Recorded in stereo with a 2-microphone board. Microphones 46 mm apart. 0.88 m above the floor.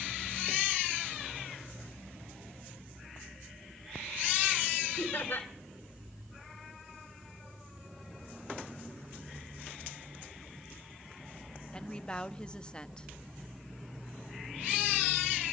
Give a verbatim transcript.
Henry bowed his assent.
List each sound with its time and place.
5.0 s laughter: 75° left (ahead or behind), 3 m
11.7 s a woman speaking: 20° left (ahead or behind), 0.8 m